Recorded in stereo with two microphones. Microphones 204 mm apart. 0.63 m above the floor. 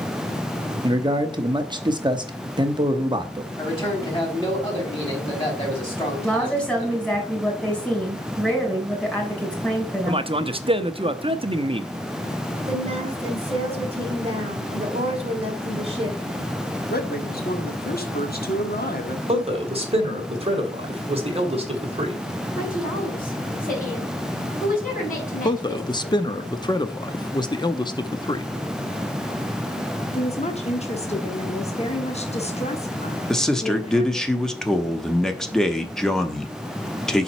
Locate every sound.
0.8 s a man speaking: 20° right (ahead or behind), 0.9 m
3.6 s a man speaking: 20° left (ahead or behind), 3.5 m
6.2 s a woman speaking: 5° left (ahead or behind), 3.5 m
10.1 s a man speaking: 25° right (ahead or behind), 0.7 m
12.7 s a woman speaking: 30° right (ahead or behind), 2 m
16.9 s a man speaking: 50° left (ahead or behind), 1.6 m
19.3 s a man speaking: 30° right (ahead or behind), 2 m
22.6 s a woman speaking: 45° left (ahead or behind), 4 m
25.4 s a man speaking: 20° left (ahead or behind), 0.6 m
30.1 s a woman speaking: 30° left (ahead or behind), 1.0 m
33.3 s a man speaking: centre (ahead or behind), 0.8 m